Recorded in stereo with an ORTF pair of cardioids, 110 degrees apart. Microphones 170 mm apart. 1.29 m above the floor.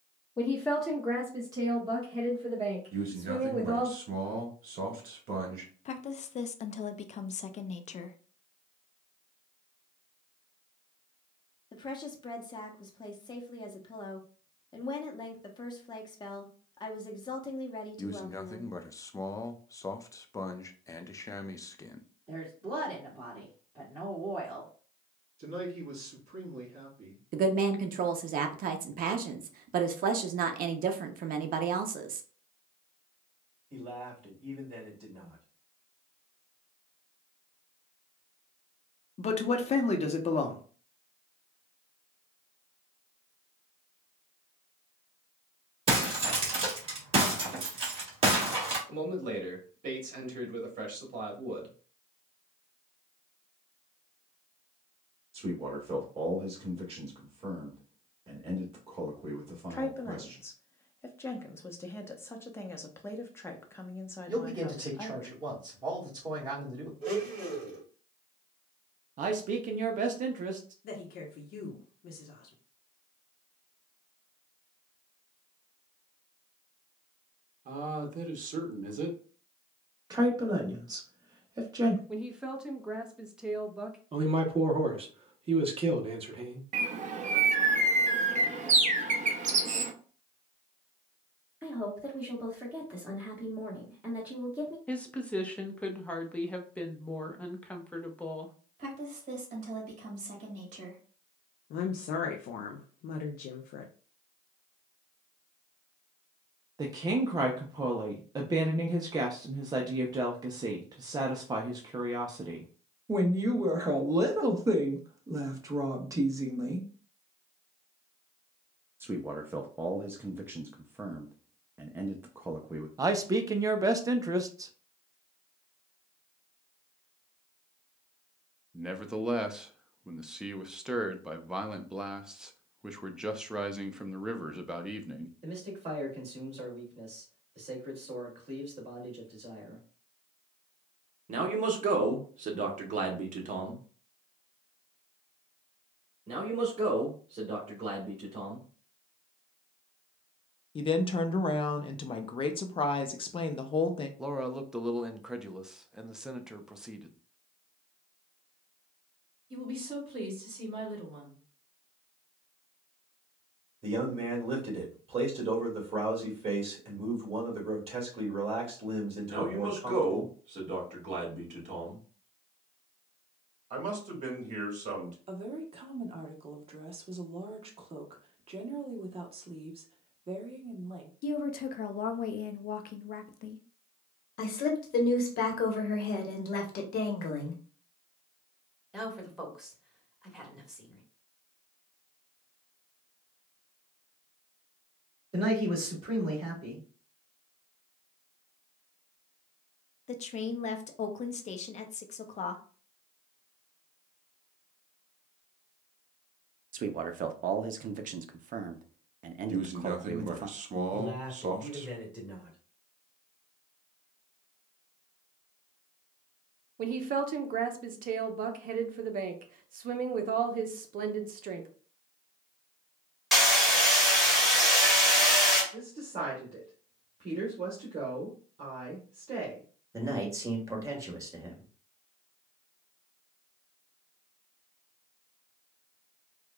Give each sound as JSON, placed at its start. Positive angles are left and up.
{"t": 0.4, "sound": "a woman speaking", "azimuth_deg": 20, "distance_m": 0.7}
{"t": 2.9, "sound": "a man speaking", "azimuth_deg": -60, "distance_m": 2.0}
{"t": 5.8, "sound": "a woman speaking", "azimuth_deg": 45, "distance_m": 0.5}
{"t": 11.7, "sound": "a woman speaking", "azimuth_deg": 25, "distance_m": 0.9}
{"t": 18.0, "sound": "a man speaking", "azimuth_deg": 20, "distance_m": 0.6}
{"t": 22.3, "sound": "a woman speaking", "azimuth_deg": -25, "distance_m": 2.0}
{"t": 25.4, "sound": "a man speaking", "azimuth_deg": -55, "distance_m": 2.5}
{"t": 27.3, "sound": "a woman speaking", "azimuth_deg": -60, "distance_m": 0.7}
{"t": 33.7, "sound": "a man speaking", "azimuth_deg": -40, "distance_m": 2.5}
{"t": 39.2, "sound": "a man speaking", "azimuth_deg": 40, "distance_m": 0.9}
{"t": 45.9, "sound": "breaking glass", "azimuth_deg": -35, "distance_m": 1.7}
{"t": 48.9, "sound": "a man speaking", "azimuth_deg": -50, "distance_m": 1.7}
{"t": 55.3, "sound": "a man speaking", "azimuth_deg": -35, "distance_m": 1.7}
{"t": 59.7, "sound": "a woman speaking", "azimuth_deg": 15, "distance_m": 0.9}
{"t": 64.3, "sound": "a man speaking", "azimuth_deg": -25, "distance_m": 2.0}
{"t": 67.0, "sound": "a blender", "azimuth_deg": -50, "distance_m": 2.0}
{"t": 69.2, "sound": "a man speaking", "azimuth_deg": -50, "distance_m": 0.6}
{"t": 70.8, "sound": "a woman speaking", "azimuth_deg": 65, "distance_m": 1.0}
{"t": 77.7, "sound": "a man speaking", "azimuth_deg": -50, "distance_m": 1.1}
{"t": 80.1, "sound": "a woman speaking", "azimuth_deg": -25, "distance_m": 1.3}
{"t": 82.1, "sound": "a woman speaking", "azimuth_deg": -5, "distance_m": 0.9}
{"t": 84.1, "sound": "a man speaking", "azimuth_deg": -35, "distance_m": 1.0}
{"t": 86.7, "sound": "a bird", "azimuth_deg": -50, "distance_m": 0.6}
{"t": 91.6, "sound": "a woman speaking", "azimuth_deg": -10, "distance_m": 1.3}
{"t": 94.9, "sound": "a woman speaking", "azimuth_deg": 10, "distance_m": 0.8}
{"t": 98.8, "sound": "a woman speaking", "azimuth_deg": -45, "distance_m": 2.5}
{"t": 101.7, "sound": "a woman speaking", "azimuth_deg": 70, "distance_m": 0.5}
{"t": 106.8, "sound": "a woman speaking", "azimuth_deg": -25, "distance_m": 0.7}
{"t": 113.1, "sound": "a woman speaking", "azimuth_deg": -20, "distance_m": 1.1}
{"t": 119.0, "sound": "a man speaking", "azimuth_deg": -15, "distance_m": 0.5}
{"t": 123.0, "sound": "a man speaking", "azimuth_deg": -20, "distance_m": 0.6}
{"t": 128.7, "sound": "a man speaking", "azimuth_deg": -5, "distance_m": 0.6}
{"t": 135.4, "sound": "a man speaking", "azimuth_deg": -40, "distance_m": 2.5}
{"t": 141.3, "sound": "a man speaking", "azimuth_deg": -50, "distance_m": 1.0}
{"t": 146.3, "sound": "a man speaking", "azimuth_deg": -40, "distance_m": 1.7}
{"t": 150.8, "sound": "a woman speaking", "azimuth_deg": 30, "distance_m": 0.7}
{"t": 154.2, "sound": "a man speaking", "azimuth_deg": -5, "distance_m": 0.6}
{"t": 159.5, "sound": "a woman speaking", "azimuth_deg": -30, "distance_m": 2.5}
{"t": 163.8, "sound": "a man speaking", "azimuth_deg": -35, "distance_m": 2.0}
{"t": 169.3, "sound": "a man speaking", "azimuth_deg": -45, "distance_m": 2.5}
{"t": 173.7, "sound": "a man speaking", "azimuth_deg": -50, "distance_m": 2.0}
{"t": 175.3, "sound": "a woman speaking", "azimuth_deg": -35, "distance_m": 1.1}
{"t": 181.2, "sound": "a woman speaking", "azimuth_deg": 60, "distance_m": 0.7}
{"t": 184.4, "sound": "a woman speaking", "azimuth_deg": 65, "distance_m": 1.2}
{"t": 188.9, "sound": "a woman speaking", "azimuth_deg": -5, "distance_m": 1.6}
{"t": 195.3, "sound": "a man speaking", "azimuth_deg": -35, "distance_m": 2.5}
{"t": 200.1, "sound": "a woman speaking", "azimuth_deg": 45, "distance_m": 0.7}
{"t": 206.7, "sound": "a man speaking", "azimuth_deg": -50, "distance_m": 0.6}
{"t": 209.5, "sound": "a man speaking", "azimuth_deg": -45, "distance_m": 0.8}
{"t": 210.9, "sound": "a man speaking", "azimuth_deg": -5, "distance_m": 1.7}
{"t": 216.8, "sound": "a woman speaking", "azimuth_deg": -55, "distance_m": 0.9}
{"t": 223.3, "sound": "hammering", "azimuth_deg": 0, "distance_m": 1.6}
{"t": 225.7, "sound": "a woman speaking", "azimuth_deg": -45, "distance_m": 1.4}
{"t": 229.9, "sound": "a man speaking", "azimuth_deg": -20, "distance_m": 1.4}